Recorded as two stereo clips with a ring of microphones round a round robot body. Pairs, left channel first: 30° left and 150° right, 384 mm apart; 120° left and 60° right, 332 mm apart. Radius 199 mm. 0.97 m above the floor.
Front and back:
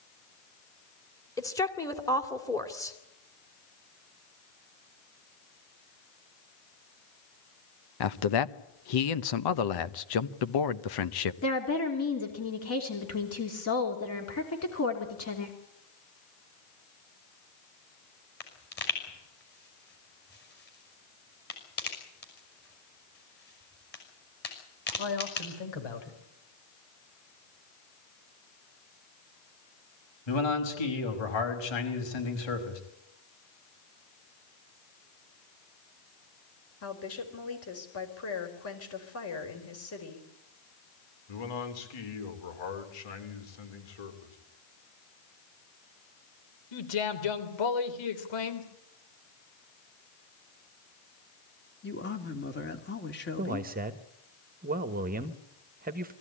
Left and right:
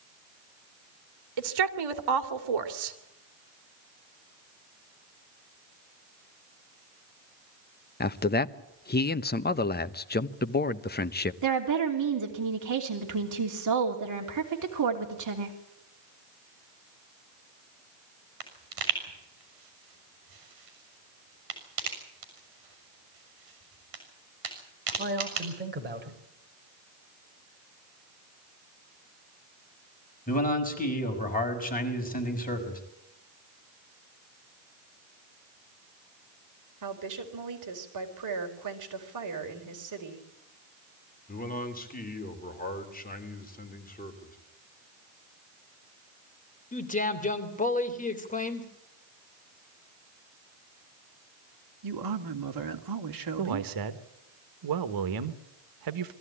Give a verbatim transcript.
It struck me with awful force. After that, he and some other lads jumped aboard the French ship. There are better means of communication between two souls that are in perfect accord with each other. I often think about it. We went on ski over a hard, shiny descending surface. How Bishop Mellitus by prayer quenched a fire in his city. We went on ski over a hard, shiny descending surface. You damned young bully, he exclaimed. You are my mother and always shall be. Oh, I said. Well, William, have you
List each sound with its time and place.
1.4 s a woman speaking: 50° right, 2.5 m
8.0 s a man speaking: 55° left, 1.1 m
11.4 s a woman speaking: 25° right, 3 m
18.4 s a pop: 35° right, 6 m
24.9 s a man speaking: straight ahead, 4.5 m
30.3 s a man speaking: 55° left, 5.5 m
36.8 s a woman speaking: 25° right, 4.5 m
41.3 s a man speaking: 55° left, 4 m
46.7 s a man speaking: 50° left, 3.5 m
51.8 s a man speaking: 35° right, 2.5 m
53.4 s a man speaking: 80° right, 1.4 m